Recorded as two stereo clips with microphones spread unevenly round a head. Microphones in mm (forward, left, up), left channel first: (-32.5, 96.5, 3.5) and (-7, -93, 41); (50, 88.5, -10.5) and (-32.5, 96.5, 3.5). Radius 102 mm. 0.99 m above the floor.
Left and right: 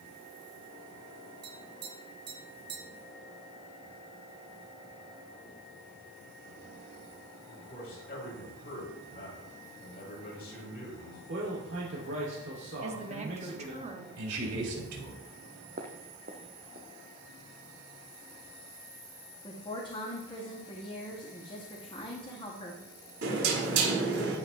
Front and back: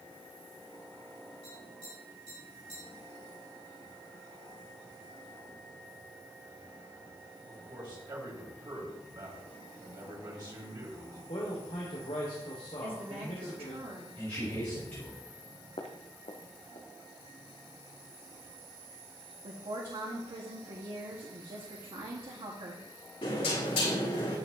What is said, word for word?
Of course, everybody heard about it, and everybody soon knew. Boil a pint of rice till soft. As the man returned, and she hastened to him. With poor Tom in prison for years and just for trying to help her,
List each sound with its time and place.
1.4 s tapping: 115° right, 5.5 m
7.5 s a man speaking: 140° left, 6 m
11.3 s a man speaking: 50° right, 2.5 m
12.8 s a woman speaking: 140° right, 2.0 m
14.2 s a man speaking: 85° right, 5 m
15.8 s footsteps: 45° right, 1.9 m; by 16.9 s 40° right, 3 m
19.4 s a woman speaking: 160° left, 2 m
23.2 s knocking: 55° right, 6.5 m